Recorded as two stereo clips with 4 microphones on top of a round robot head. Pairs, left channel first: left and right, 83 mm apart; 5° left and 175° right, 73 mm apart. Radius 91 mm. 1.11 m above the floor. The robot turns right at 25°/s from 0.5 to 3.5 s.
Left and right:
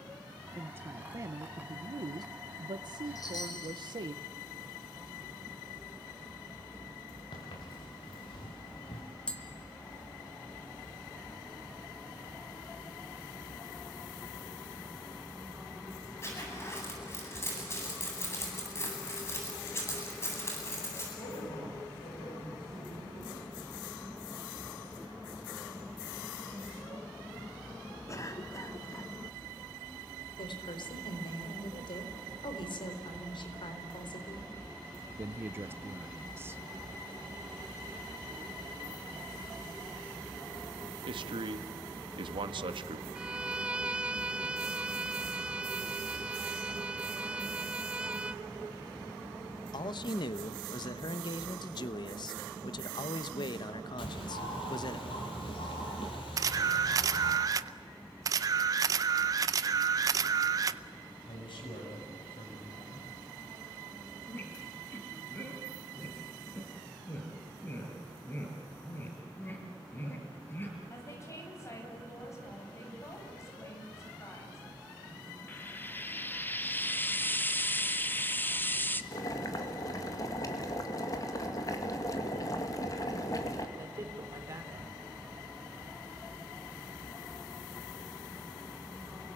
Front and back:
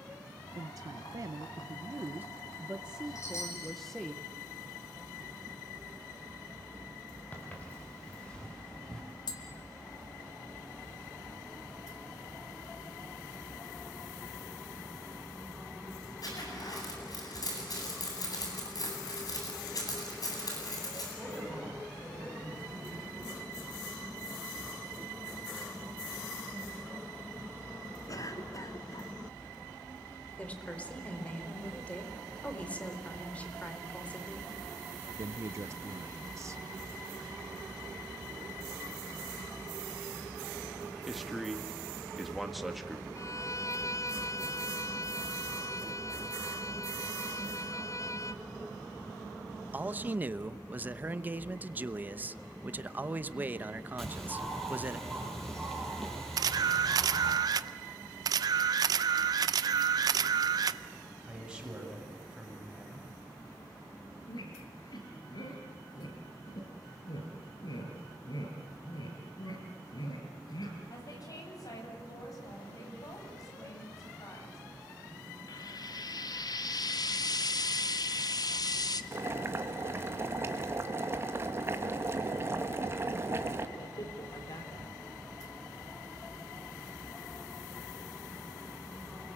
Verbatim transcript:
entire family could be used, but seed corn was safe. There's Percy and Nan with Dick. Oh, he's so funny, she cried impulsively. Then he addressed the audience. History is one such group. All she knew was that her engagement to Julius, which had always weighed on her conscience, was in it.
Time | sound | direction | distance
0.6 | a man speaking | 155° right | 1.1 m
3.1 | a chime | 50° left | 5 m
7.3 | footsteps | 75° left | 6 m
9.3 | tapping | 15° left | 1.4 m
16.2 | a zipper | 35° left | 9 m
21.2 | a man speaking | 80° left | 9 m
28.1 | a cough | 40° left | 2.5 m
30.4 | a woman speaking | 75° left | 4 m
35.2 | a man speaking | 145° right | 0.7 m
41.1 | a man speaking | 85° right | 1.6 m
43.1 | a violin | 15° right | 0.9 m
49.7 | a man speaking | 120° left | 1.0 m
54.0 | a bird | 90° left | 6.5 m
56.4 | a camera shutter | 140° right | 0.6 m
61.3 | a man speaking | 105° left | 7.5 m
64.3 | a squeak | 25° left | 5.5 m
70.9 | a woman speaking | 40° left | 9 m
75.5 | frying | 25° left | 1.3 m
79.1 | boiling | 135° left | 2 m
83.8 | a man speaking | 35° right | 4 m